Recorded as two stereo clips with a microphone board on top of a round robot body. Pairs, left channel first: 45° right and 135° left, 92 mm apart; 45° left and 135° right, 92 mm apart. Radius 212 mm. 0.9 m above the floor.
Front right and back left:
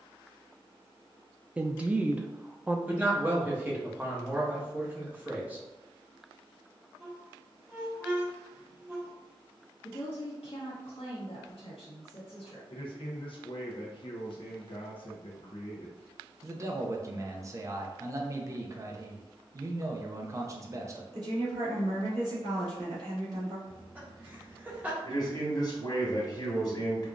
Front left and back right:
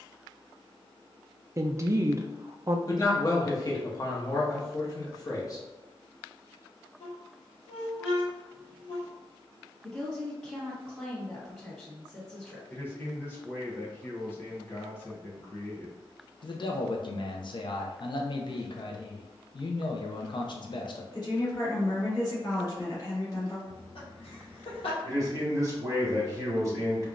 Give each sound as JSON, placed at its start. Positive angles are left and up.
{"t": 1.6, "sound": "a woman speaking", "azimuth_deg": -160, "distance_m": 0.5}
{"t": 2.9, "sound": "a man speaking", "azimuth_deg": 70, "distance_m": 1.1}
{"t": 7.0, "sound": "a squeak", "azimuth_deg": 55, "distance_m": 1.1}
{"t": 9.8, "sound": "a woman speaking", "azimuth_deg": -35, "distance_m": 1.7}
{"t": 12.7, "sound": "a man speaking", "azimuth_deg": -20, "distance_m": 0.7}
{"t": 16.4, "sound": "a man speaking", "azimuth_deg": 80, "distance_m": 0.6}
{"t": 21.1, "sound": "a woman speaking", "azimuth_deg": 90, "distance_m": 2.0}
{"t": 23.7, "sound": "laughter", "azimuth_deg": 60, "distance_m": 1.1}
{"t": 25.1, "sound": "a man speaking", "azimuth_deg": -85, "distance_m": 1.6}